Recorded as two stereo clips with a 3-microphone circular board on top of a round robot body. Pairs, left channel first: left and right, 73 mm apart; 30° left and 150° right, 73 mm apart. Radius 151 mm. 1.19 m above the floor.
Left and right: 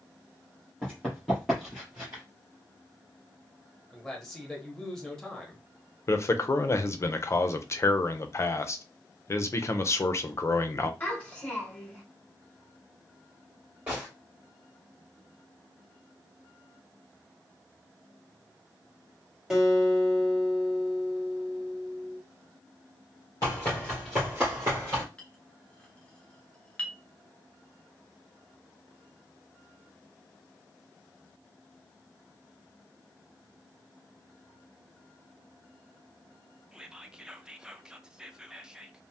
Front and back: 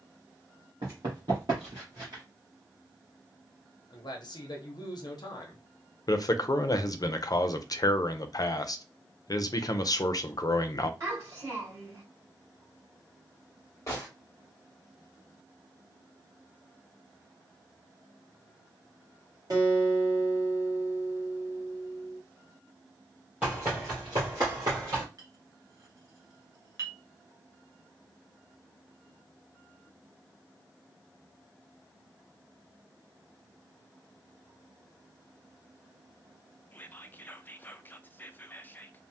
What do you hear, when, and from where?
0.8 s running footsteps: 170° left, 1.6 m; by 2.2 s 120° right, 1.2 m
3.9 s a man speaking: 10° left, 0.8 m
6.1 s a man speaking: 50° left, 0.5 m
11.0 s a child speaking: 160° left, 1.7 m
13.9 s a gunshot: 15° right, 0.9 m
19.5 s a guitar: 170° right, 1.7 m
23.4 s running footsteps: 135° left, 1.3 m; by 25.1 s 125° right, 1.5 m
25.2 s a clink: 165° left, 0.5 m
36.7 s whispering: 15° right, 0.6 m